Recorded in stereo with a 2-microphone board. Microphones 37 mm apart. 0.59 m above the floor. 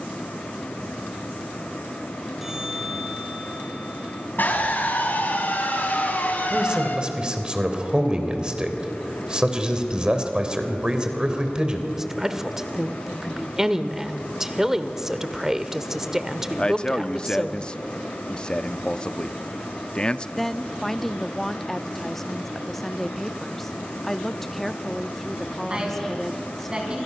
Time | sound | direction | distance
2.4 | a bell | 10° right (ahead or behind) | 3.5 m
4.4 | a scream | 55° left (ahead or behind) | 5.5 m
6.5 | a man speaking | 25° right (ahead or behind) | 3 m
11.9 | a woman speaking | 10° right (ahead or behind) | 1.4 m
16.6 | a man speaking | 25° left (ahead or behind) | 0.6 m
20.4 | a woman speaking | 10° left (ahead or behind) | 0.5 m
25.7 | a woman speaking | 25° right (ahead or behind) | 5 m